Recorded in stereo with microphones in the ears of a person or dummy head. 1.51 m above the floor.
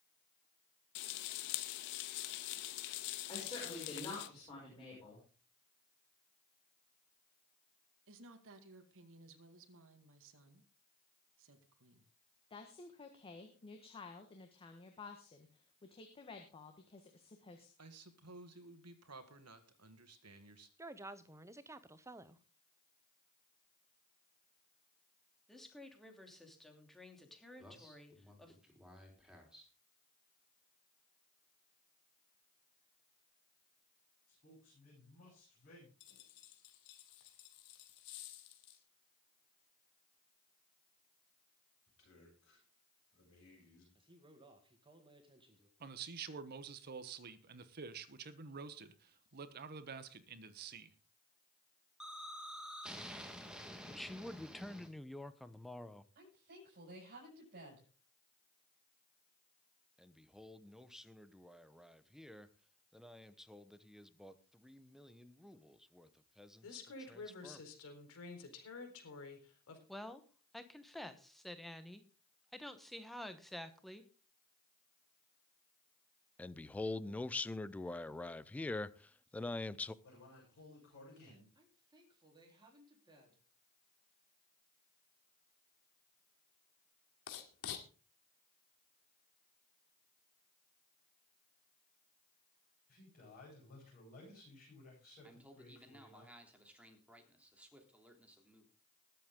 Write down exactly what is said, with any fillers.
"I certainly did not," responded Mabel. "Is not that your opinion as well as mine, my son?" said the queen. Thus in croquet, no child in a town near Boston would take the red ball because it was supposed to... I suppose it would be proper not to understand your... George Osborne is a capital fellow. This great river system drains a territory Thus, the month of... of July passed. Spokesman must ring. Dirk, amazed. As he rode off, he called my attention to it. On the seashore, Moses fell asleep, and the fish, which had been roasted, leapt out of the basket into the sea. She would return to New York on the morrow. I'm thankful they haven't to bed. And behold, no sooner do I arrive here than I am told that he has bought three million rubles worth of peasants. This great river system drains a territory of... Well, I confess, said Annie. I don't see how exactly. And behold, no sooner do I arrive here than I am told... But when I pull the cord again... I'm thankful they haven't to bed. If he died and left her a legacy, she would accept... I'm told that even now my eyes have a strange brightness, a swift alertness of movement.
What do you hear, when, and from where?
0.9 s frying: 65° left (ahead or behind), 1.2 m
3.3 s a woman speaking: 30° left (ahead or behind), 6.5 m
8.1 s a woman speaking: 75° right (ahead or behind), 1.9 m
12.5 s a woman speaking: 30° left (ahead or behind), 1.4 m
17.8 s a man speaking: 80° right, 2.0 m
20.8 s a woman speaking: 15° right (ahead or behind), 0.8 m
25.5 s a woman speaking: centre (ahead or behind), 3 m
27.6 s a man speaking: centre (ahead or behind), 3.5 m
34.3 s a man speaking: 45° left (ahead or behind), 9.5 m
36.0 s a dropped coin: 60° left (ahead or behind), 3 m
41.9 s a man speaking: 65° left (ahead or behind), 8 m
44.0 s a man speaking: 25° right (ahead or behind), 2.0 m
45.8 s a man speaking: 55° right (ahead or behind), 1.2 m
52.0 s an explosion: centre (ahead or behind), 1.4 m
53.9 s a man speaking: centre (ahead or behind), 0.8 m
56.1 s a woman speaking: 55° right (ahead or behind), 6.5 m
60.0 s a man speaking: centre (ahead or behind), 1.1 m
66.6 s a woman speaking: 80° left, 4 m
69.9 s a woman speaking: 5° left (ahead or behind), 1.2 m
76.4 s a man speaking: 10° left (ahead or behind), 0.6 m
80.0 s a man speaking: 65° left (ahead or behind), 7.5 m
81.5 s a woman speaking: 25° right (ahead or behind), 4 m
87.3 s writing: 70° left (ahead or behind), 2 m
92.9 s a man speaking: 45° left (ahead or behind), 10 m
95.2 s a man speaking: 5° right (ahead or behind), 3 m